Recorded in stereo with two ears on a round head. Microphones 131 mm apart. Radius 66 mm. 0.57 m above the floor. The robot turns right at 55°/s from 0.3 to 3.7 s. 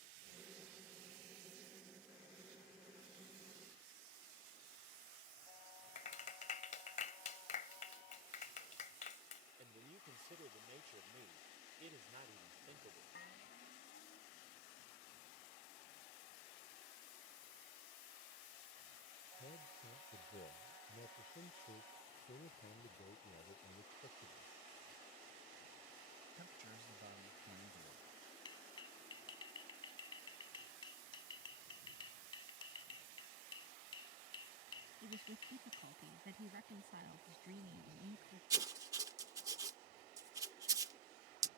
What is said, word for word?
And when you consider the nature of news, it is not even thinkable. Ted sat the boy, and after some search, came upon the goat rather unexpectedly. Temperature is about twenty below. It was with difficulty that he reconciled his dreaming and increased.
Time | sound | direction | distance
6.0 | a clap | 55° left (ahead or behind) | ?
9.6 | a man speaking | 50° right (ahead or behind) | ?
13.2 | a bell | 85° left | ?
19.4 | a man speaking | 55° left (ahead or behind) | ?
26.4 | a man speaking | 70° right (ahead or behind) | ?
28.4 | a clap | 35° left (ahead or behind) | ?
35.0 | a woman speaking | 70° right (ahead or behind) | ?
38.5 | writing | 20° right (ahead or behind) | ?